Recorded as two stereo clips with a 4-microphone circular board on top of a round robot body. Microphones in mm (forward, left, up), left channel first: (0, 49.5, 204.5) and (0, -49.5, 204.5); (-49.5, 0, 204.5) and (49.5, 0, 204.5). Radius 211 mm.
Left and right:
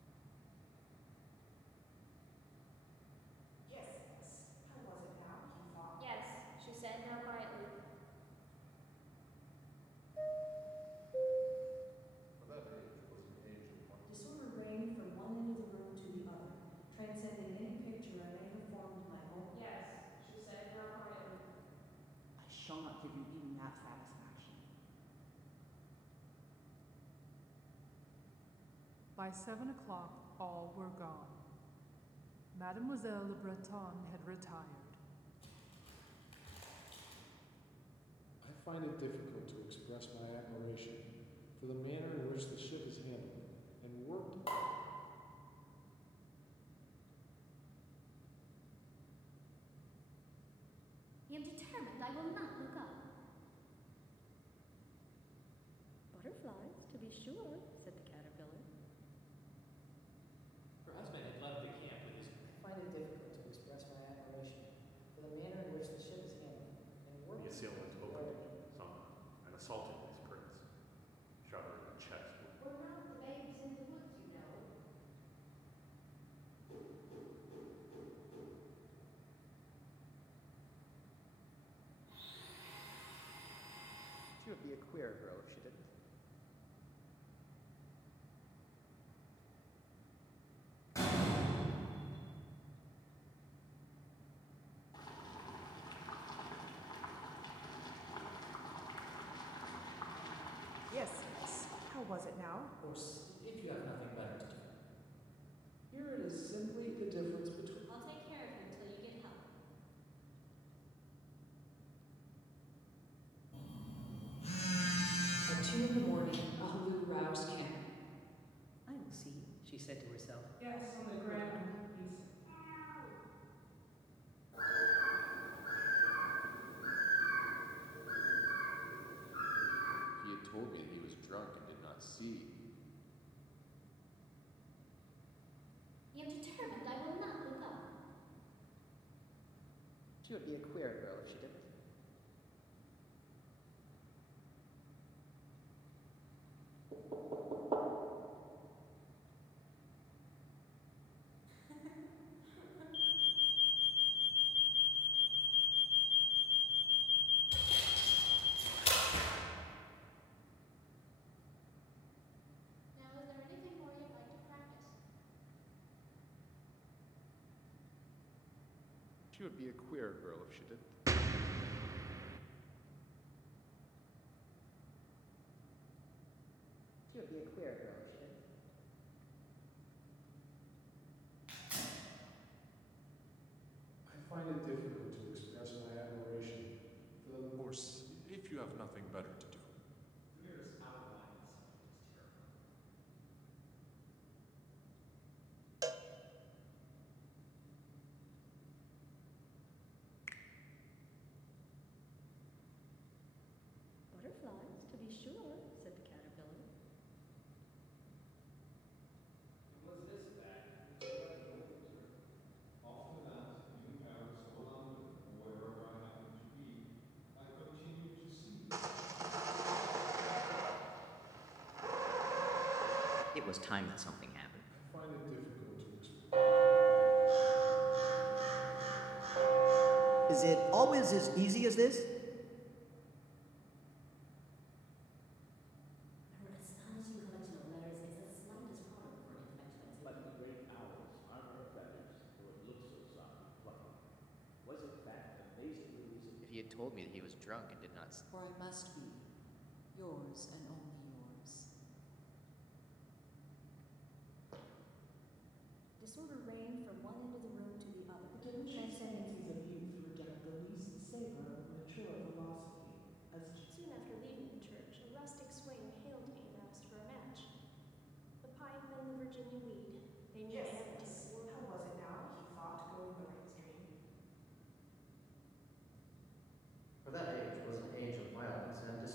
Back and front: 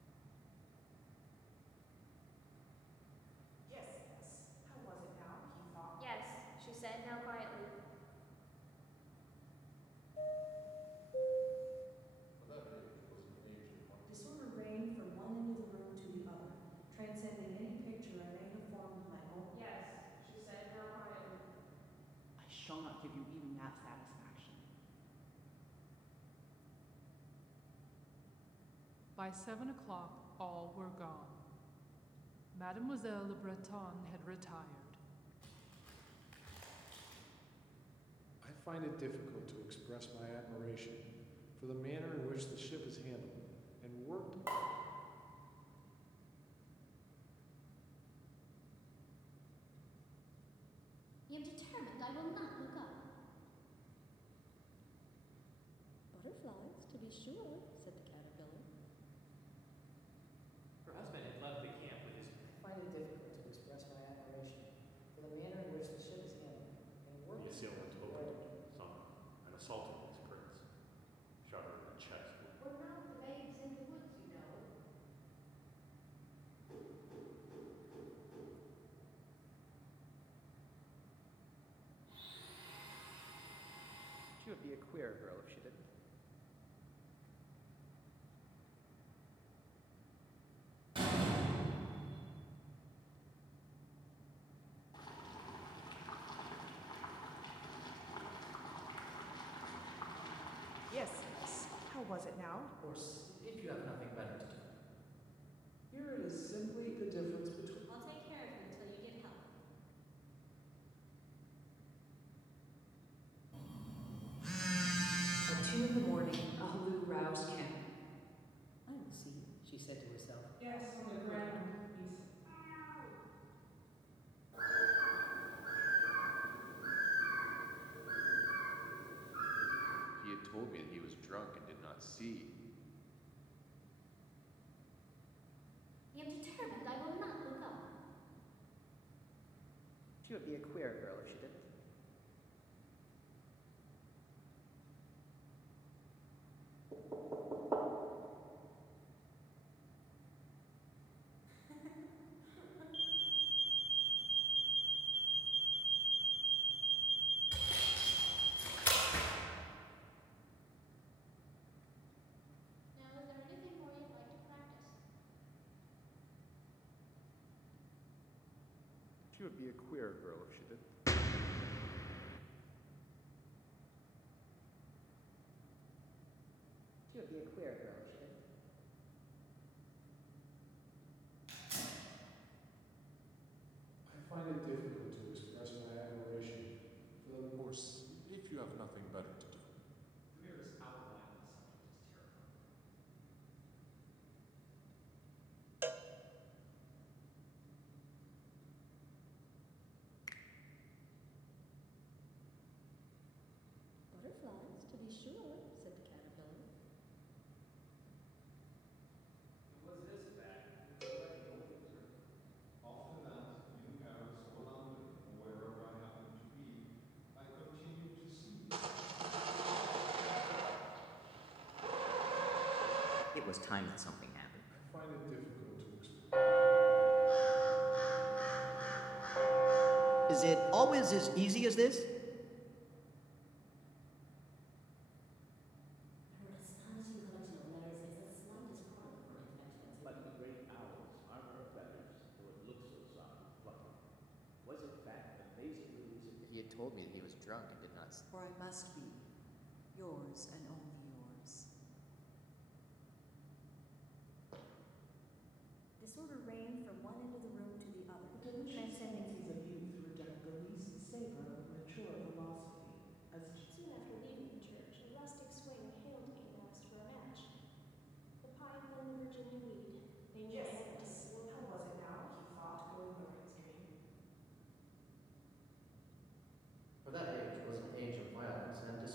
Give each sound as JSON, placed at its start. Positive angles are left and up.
{"t": 3.7, "sound": "a woman speaking", "azimuth_deg": 55, "distance_m": 4.0}
{"t": 6.0, "sound": "a woman speaking", "azimuth_deg": -95, "distance_m": 2.0}
{"t": 10.2, "sound": "a chime", "azimuth_deg": 170, "distance_m": 0.6}
{"t": 12.4, "sound": "a man speaking", "azimuth_deg": -150, "distance_m": 2.5}
{"t": 14.1, "sound": "a woman speaking", "azimuth_deg": 50, "distance_m": 3.0}
{"t": 19.5, "sound": "a woman speaking", "azimuth_deg": 45, "distance_m": 3.5}
{"t": 22.4, "sound": "a woman speaking", "azimuth_deg": -75, "distance_m": 1.2}
{"t": 29.2, "sound": "a woman speaking", "azimuth_deg": -75, "distance_m": 0.8}
{"t": 35.4, "sound": "a crack", "azimuth_deg": 100, "distance_m": 3.0}
{"t": 38.4, "sound": "a man speaking", "azimuth_deg": 90, "distance_m": 1.4}
{"t": 44.5, "sound": "a pop", "azimuth_deg": 65, "distance_m": 1.8}
{"t": 51.3, "sound": "a woman speaking", "azimuth_deg": -155, "distance_m": 1.8}
{"t": 56.1, "sound": "a woman speaking", "azimuth_deg": 160, "distance_m": 1.0}
{"t": 60.9, "sound": "a man speaking", "azimuth_deg": 55, "distance_m": 2.0}
{"t": 62.4, "sound": "a man speaking", "azimuth_deg": 130, "distance_m": 2.5}
{"t": 67.4, "sound": "a man speaking", "azimuth_deg": -35, "distance_m": 1.7}
{"t": 72.6, "sound": "a woman speaking", "azimuth_deg": 60, "distance_m": 5.0}
{"t": 76.7, "sound": "a whoosh", "azimuth_deg": 85, "distance_m": 2.0}
{"t": 82.1, "sound": "a blender", "azimuth_deg": -30, "distance_m": 3.0}
{"t": 84.4, "sound": "a man speaking", "azimuth_deg": 55, "distance_m": 0.9}
{"t": 91.0, "sound": "a door slam", "azimuth_deg": 30, "distance_m": 3.0}
{"t": 94.9, "sound": "boiling", "azimuth_deg": 135, "distance_m": 1.3}
{"t": 100.9, "sound": "a woman speaking", "azimuth_deg": -100, "distance_m": 0.9}
{"t": 102.8, "sound": "a man speaking", "azimuth_deg": 75, "distance_m": 2.5}
{"t": 105.9, "sound": "a woman speaking", "azimuth_deg": -130, "distance_m": 2.5}
{"t": 107.9, "sound": "a woman speaking", "azimuth_deg": -50, "distance_m": 2.5}
{"t": 113.5, "sound": "a phone buzzing", "azimuth_deg": 90, "distance_m": 1.2}
{"t": 115.5, "sound": "a woman speaking", "azimuth_deg": 110, "distance_m": 1.9}
{"t": 118.9, "sound": "a man speaking", "azimuth_deg": 170, "distance_m": 1.7}
{"t": 120.6, "sound": "a woman speaking", "azimuth_deg": -20, "distance_m": 3.5}
{"t": 122.3, "sound": "a cat meowing", "azimuth_deg": 60, "distance_m": 4.5}
{"t": 124.5, "sound": "a bird", "azimuth_deg": 45, "distance_m": 3.0}
{"t": 130.1, "sound": "a man speaking", "azimuth_deg": 100, "distance_m": 1.0}
{"t": 136.1, "sound": "a woman speaking", "azimuth_deg": -75, "distance_m": 2.5}
{"t": 140.2, "sound": "a man speaking", "azimuth_deg": 120, "distance_m": 1.0}
{"t": 146.9, "sound": "knocking", "azimuth_deg": -60, "distance_m": 1.2}
{"t": 151.5, "sound": "laughter", "azimuth_deg": -50, "distance_m": 2.5}
{"t": 152.9, "sound": "an alarm", "azimuth_deg": 85, "distance_m": 1.9}
{"t": 157.5, "sound": "sawing", "azimuth_deg": 105, "distance_m": 2.5}
{"t": 162.9, "sound": "a woman speaking", "azimuth_deg": -40, "distance_m": 2.5}
{"t": 169.3, "sound": "a man speaking", "azimuth_deg": 180, "distance_m": 0.7}
{"t": 171.1, "sound": "an explosion", "azimuth_deg": -135, "distance_m": 0.6}
{"t": 177.1, "sound": "a man speaking", "azimuth_deg": 45, "distance_m": 1.0}
{"t": 181.5, "sound": "tearing paper", "azimuth_deg": -15, "distance_m": 4.0}
{"t": 184.1, "sound": "a man speaking", "azimuth_deg": -30, "distance_m": 4.0}
{"t": 187.6, "sound": "a man speaking", "azimuth_deg": -5, "distance_m": 1.2}
{"t": 190.3, "sound": "a man speaking", "azimuth_deg": 90, "distance_m": 5.0}
{"t": 195.8, "sound": "a cowbell", "azimuth_deg": -60, "distance_m": 0.6}
{"t": 200.3, "sound": "a finger snap", "azimuth_deg": 145, "distance_m": 0.8}
{"t": 204.1, "sound": "a woman speaking", "azimuth_deg": 15, "distance_m": 1.5}
{"t": 209.7, "sound": "a man speaking", "azimuth_deg": 65, "distance_m": 4.0}
{"t": 211.0, "sound": "a cowbell", "azimuth_deg": -90, "distance_m": 2.0}
{"t": 212.8, "sound": "a man speaking", "azimuth_deg": 90, "distance_m": 3.5}
{"t": 218.7, "sound": "sawing", "azimuth_deg": -30, "distance_m": 0.5}
{"t": 223.3, "sound": "a man speaking", "azimuth_deg": -165, "distance_m": 0.8}
{"t": 224.7, "sound": "a man speaking", "azimuth_deg": -70, "distance_m": 2.0}
{"t": 226.3, "sound": "a bell", "azimuth_deg": -105, "distance_m": 1.0}
{"t": 230.3, "sound": "a man speaking", "azimuth_deg": -75, "distance_m": 0.9}
{"t": 236.3, "sound": "a woman speaking", "azimuth_deg": 0, "distance_m": 5.0}
{"t": 240.0, "sound": "a man speaking", "azimuth_deg": 50, "distance_m": 1.3}
{"t": 246.4, "sound": "a man speaking", "azimuth_deg": 170, "distance_m": 0.8}
{"t": 248.3, "sound": "a woman speaking", "azimuth_deg": 125, "distance_m": 1.2}
{"t": 254.5, "sound": "footsteps", "azimuth_deg": -35, "distance_m": 1.1}
{"t": 256.0, "sound": "a woman speaking", "azimuth_deg": -120, "distance_m": 1.6}
{"t": 258.3, "sound": "a woman speaking", "azimuth_deg": 120, "distance_m": 1.8}
{"t": 263.7, "sound": "a woman speaking", "azimuth_deg": -175, "distance_m": 1.8}
{"t": 270.5, "sound": "a woman speaking", "azimuth_deg": 10, "distance_m": 4.0}
{"t": 277.1, "sound": "a man speaking", "azimuth_deg": 30, "distance_m": 3.0}